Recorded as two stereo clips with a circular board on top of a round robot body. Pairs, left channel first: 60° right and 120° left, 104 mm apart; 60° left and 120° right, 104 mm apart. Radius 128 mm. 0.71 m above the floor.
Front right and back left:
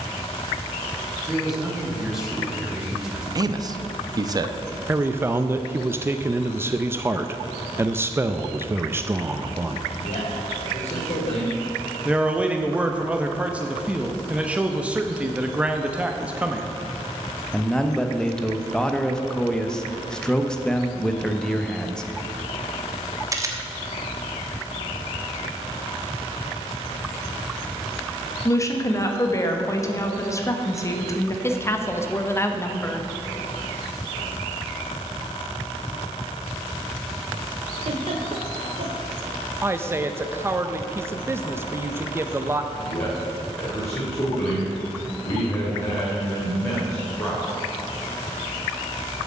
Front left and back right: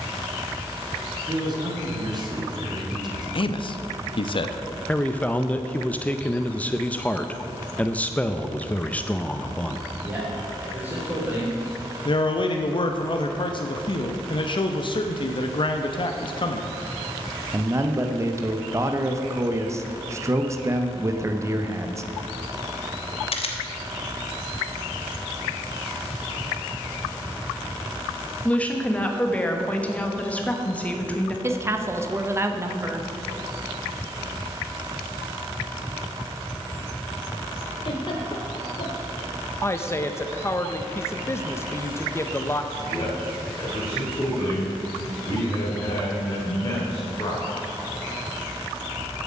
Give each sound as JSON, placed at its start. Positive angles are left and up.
{"t": 1.3, "sound": "a man speaking", "azimuth_deg": -155, "distance_m": 2.5}
{"t": 3.4, "sound": "a man speaking", "azimuth_deg": 75, "distance_m": 0.9}
{"t": 4.9, "sound": "a man speaking", "azimuth_deg": 110, "distance_m": 0.7}
{"t": 9.9, "sound": "a man speaking", "azimuth_deg": -50, "distance_m": 3.0}
{"t": 12.1, "sound": "a man speaking", "azimuth_deg": 45, "distance_m": 0.8}
{"t": 17.5, "sound": "a man speaking", "azimuth_deg": -135, "distance_m": 1.0}
{"t": 23.3, "sound": "a camera shutter", "azimuth_deg": 65, "distance_m": 1.2}
{"t": 28.4, "sound": "a woman speaking", "azimuth_deg": -10, "distance_m": 1.4}
{"t": 31.4, "sound": "a woman speaking", "azimuth_deg": -95, "distance_m": 1.1}
{"t": 37.9, "sound": "a giggle", "azimuth_deg": 100, "distance_m": 1.2}
{"t": 39.6, "sound": "a woman speaking", "azimuth_deg": 85, "distance_m": 0.8}
{"t": 42.7, "sound": "a man speaking", "azimuth_deg": 5, "distance_m": 2.5}